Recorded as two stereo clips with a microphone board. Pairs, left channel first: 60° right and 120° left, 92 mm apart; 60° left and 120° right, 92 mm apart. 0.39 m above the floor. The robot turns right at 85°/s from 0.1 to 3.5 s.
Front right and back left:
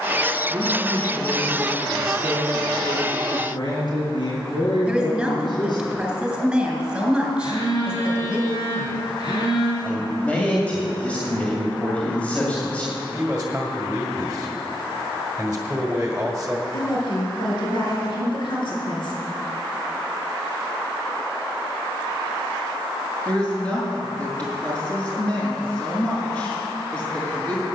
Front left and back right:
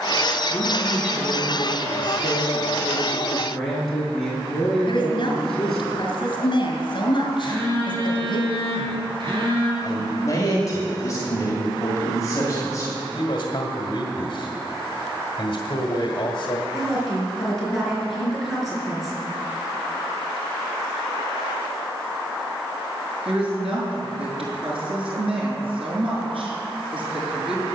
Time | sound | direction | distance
0.5 | a man speaking | 75° left | 5.5 m
4.9 | a woman speaking | 40° left | 3 m
7.4 | a phone buzzing | 95° right | 3 m
9.8 | a man speaking | 10° left | 2.5 m
13.1 | a man speaking | 50° left | 1.7 m
16.7 | a woman speaking | 30° right | 5 m
23.2 | a woman speaking | 130° right | 5.5 m